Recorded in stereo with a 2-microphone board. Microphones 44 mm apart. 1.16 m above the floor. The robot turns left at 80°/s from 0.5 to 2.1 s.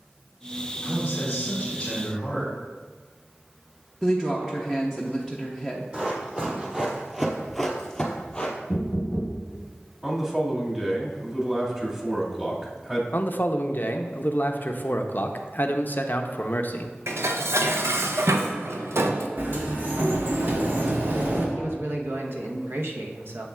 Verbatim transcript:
Alice has such a tender heart. Lily dropped her hands and lifted her head. On the following day, a little after four o'clock, Ad- On the following day, a little after four o'clock, Adam set out for Mercy. He was really going to ingratiate himself.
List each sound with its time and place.
0.8 s a man speaking: 105° left, 1.6 m; by 2.5 s straight ahead, 1.6 m
4.0 s a woman speaking: 5° right (ahead or behind), 0.6 m
5.9 s running footsteps: 30° right (ahead or behind), 2 m; by 8.6 s 20° left (ahead or behind), 1.4 m
8.7 s knocking: 15° left (ahead or behind), 1.3 m
10.0 s a man speaking: 20° right (ahead or behind), 1.9 m
13.1 s a man speaking: 45° left (ahead or behind), 0.5 m
17.1 s dishes clattering: 80° right, 0.6 m
19.4 s a sliding door: 50° right (ahead or behind), 1.1 m
21.6 s a man speaking: 65° right (ahead or behind), 0.9 m